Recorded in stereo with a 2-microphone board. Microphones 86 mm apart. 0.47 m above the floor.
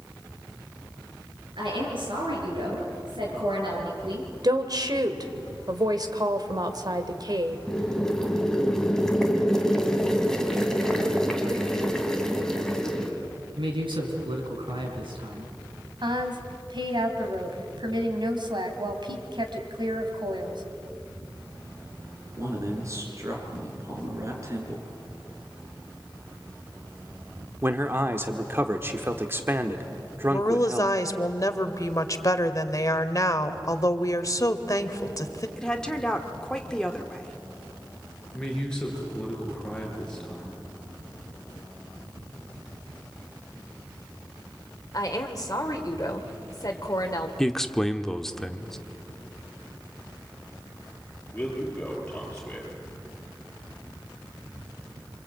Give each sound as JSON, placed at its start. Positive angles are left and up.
{"t": 1.6, "sound": "a woman speaking", "side_deg": -80, "distance_m": 8.0}
{"t": 4.4, "sound": "a woman speaking", "side_deg": -55, "distance_m": 1.9}
{"t": 7.7, "sound": "boiling", "side_deg": 5, "distance_m": 2.0}
{"t": 13.6, "sound": "a man speaking", "side_deg": -80, "distance_m": 5.0}
{"t": 16.0, "sound": "a woman speaking", "side_deg": -65, "distance_m": 3.5}
{"t": 22.4, "sound": "a man speaking", "side_deg": -40, "distance_m": 6.5}
{"t": 27.6, "sound": "a man speaking", "side_deg": -30, "distance_m": 1.1}
{"t": 30.3, "sound": "a woman speaking", "side_deg": 45, "distance_m": 1.5}
{"t": 35.6, "sound": "a woman speaking", "side_deg": 10, "distance_m": 1.5}
{"t": 38.3, "sound": "a man speaking", "side_deg": 10, "distance_m": 6.5}
{"t": 44.9, "sound": "a woman speaking", "side_deg": 45, "distance_m": 1.9}
{"t": 47.4, "sound": "a man speaking", "side_deg": 5, "distance_m": 1.0}
{"t": 51.3, "sound": "a man speaking", "side_deg": 15, "distance_m": 9.5}